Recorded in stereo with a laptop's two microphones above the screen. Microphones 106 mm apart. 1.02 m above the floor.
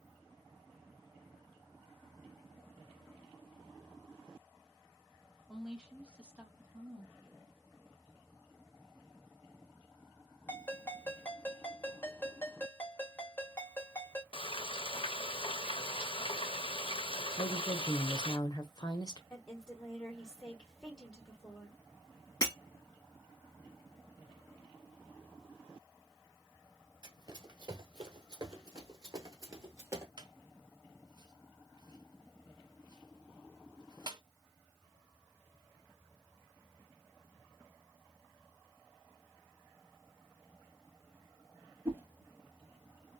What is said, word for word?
Only she used to stop the phone. Lady Goodwin was now in her finest. An instant later, he sank fainting to the floor.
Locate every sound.
5.5 s a woman speaking: centre (ahead or behind), 0.9 m; by 7.5 s 25° right (ahead or behind), 1.7 m
10.5 s a ringtone: 20° left (ahead or behind), 1.4 m
14.3 s frying: 55° left (ahead or behind), 0.5 m
17.4 s a woman speaking: 45° left (ahead or behind), 0.9 m
19.3 s a woman speaking: 15° left (ahead or behind), 1.6 m
22.4 s breaking glass: 30° left (ahead or behind), 1.7 m
27.0 s running footsteps: 35° right (ahead or behind), 1.4 m; by 30.1 s 30° right (ahead or behind), 1.6 m
30.2 s a squeak: 40° right (ahead or behind), 0.7 m
41.9 s a whoosh: 20° right (ahead or behind), 1.3 m